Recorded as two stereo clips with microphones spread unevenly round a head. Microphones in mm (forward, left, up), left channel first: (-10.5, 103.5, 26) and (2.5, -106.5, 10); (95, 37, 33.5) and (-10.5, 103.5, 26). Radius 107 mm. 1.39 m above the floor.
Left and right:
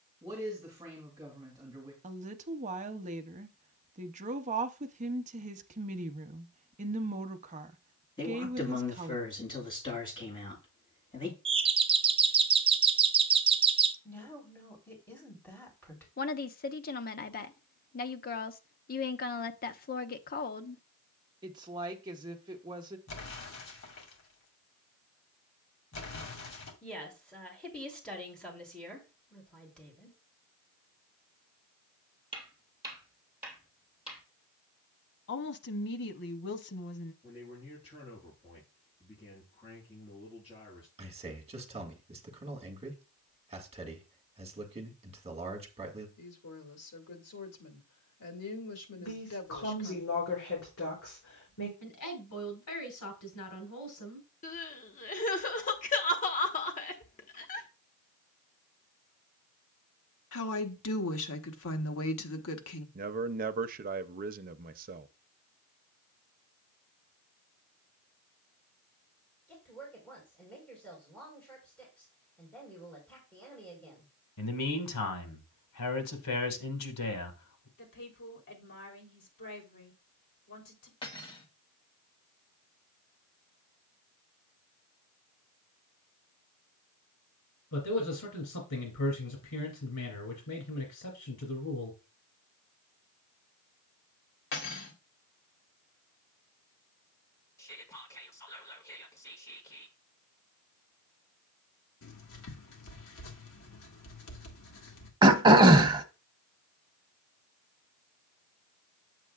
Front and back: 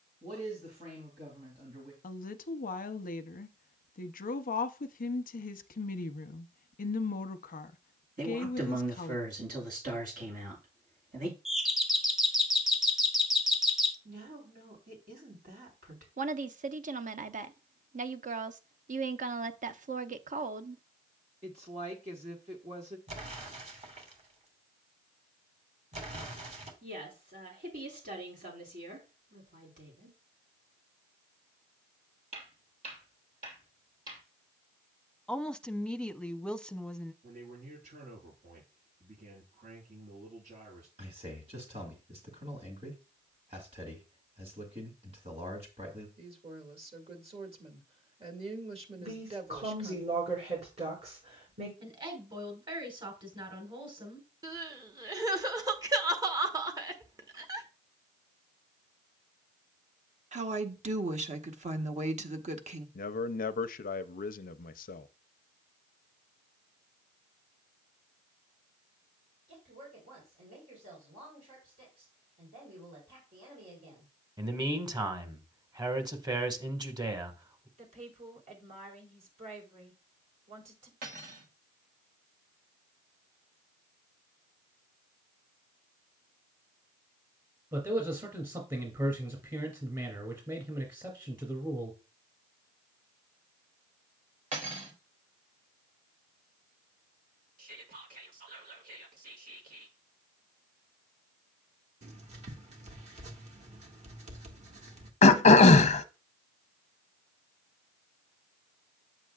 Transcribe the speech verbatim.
What is the frame of government under which... A little while later they drove off with him to his committee room in the motor car. They walked among the firs until the stars came out, and they... No, no, it isn't that particular. One of these city gentlemen, I bet. Now you girls, you ain't gonna let that floor get cold. It's like as if it was a... Yes, uh, Hippie is studying some this year, replied David. Almost immediately, Wilson was in... When they were near turnover point, he began cranking the little gyrus. I say, just tell me, is the Colonel angry? Asked Teddy, as looking into the large, brightly... These royalists are good swordsmen, and the Englishman is devilish. These clumsy kind. loggerhead ducks make... An egg boiled very soft is not unwholesome. Oh, God! How I do wish I could find the way to the good king. Never, never should I have risen of myself. Get to work at once and make yourselves long, sharp sticks, and then we will attack the enemy again. In the meantime, Herod's affairs in Judea... The people, admiring his bravery, wanted to... But there was a certain something in Pershing's appearance and manner which made him an exception to the rule.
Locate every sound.
0.2 s a man speaking: 160° right, 2.5 m
2.0 s a woman speaking: 30° right, 0.6 m
8.2 s a man speaking: 165° left, 7 m
11.4 s a doorbell: 130° right, 0.6 m
14.1 s a woman speaking: 175° left, 4 m
16.2 s a woman speaking: 145° left, 0.8 m
21.4 s a woman speaking: 155° right, 1.3 m
23.1 s an explosion: 120° left, 2.5 m
26.8 s a woman speaking: straight behind, 4 m
32.3 s footsteps: 155° right, 2.5 m; by 34.2 s 175° right, 3.5 m
35.3 s a woman speaking: 50° left, 0.7 m
37.2 s a man speaking: 160° left, 6.5 m
41.0 s a man speaking: 150° right, 1.9 m
46.2 s a woman speaking: 110° left, 2 m
49.0 s a woman speaking: 120° left, 5 m
51.8 s a woman speaking: 100° left, 4.5 m
54.4 s crying: 100° left, 1.0 m
60.3 s a woman speaking: 120° left, 1.2 m
63.0 s a man speaking: 35° right, 0.5 m
69.5 s a woman speaking: 175° left, 4 m
74.4 s a man speaking: 90° left, 1.7 m
77.8 s a woman speaking: 130° left, 3.5 m
81.0 s cutlery clinking: 160° left, 1.6 m
87.7 s a man speaking: 90° left, 2.5 m
94.5 s cutlery clinking: 130° left, 3 m
97.6 s whispering: 170° left, 2.0 m
102.0 s writing: 120° left, 1.8 m
105.2 s throat clearing: 15° right, 0.6 m